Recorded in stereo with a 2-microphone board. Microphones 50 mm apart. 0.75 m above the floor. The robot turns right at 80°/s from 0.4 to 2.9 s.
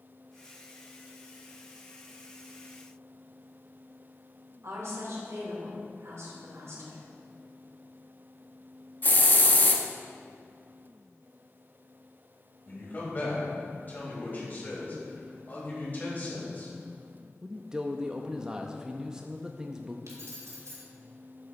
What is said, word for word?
Are such available? Asked the master. When you come back, tell me what she says. I'll give you ten cents. Wouldn't Dilworthy open his eyes if he knew some of the things Book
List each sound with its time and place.
4.6 s a woman speaking: 70° right (ahead or behind), 3.5 m
9.0 s a hiss: 40° left (ahead or behind), 1.0 m
12.7 s a man speaking: 40° left (ahead or behind), 3.5 m
17.4 s a man speaking: 15° right (ahead or behind), 0.5 m
20.1 s keys jangling: 80° right, 2.5 m